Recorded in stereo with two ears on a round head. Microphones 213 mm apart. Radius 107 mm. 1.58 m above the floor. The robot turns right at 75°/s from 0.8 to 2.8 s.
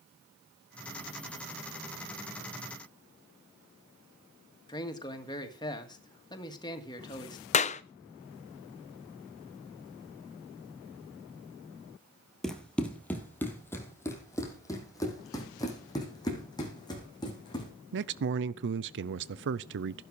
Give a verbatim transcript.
Train is going very fast. Let me stand here till it's... Next morning, Coonskin was the first to reach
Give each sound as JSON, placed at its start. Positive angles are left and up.
{"t": 4.7, "sound": "a man speaking", "side_deg": 20, "distance_m": 2.0}
{"t": 7.5, "sound": "a clap", "side_deg": 30, "distance_m": 0.7}
{"t": 12.4, "sound": "running footsteps", "side_deg": 0, "distance_m": 2.0}
{"t": 17.9, "sound": "a man speaking", "side_deg": -50, "distance_m": 0.6}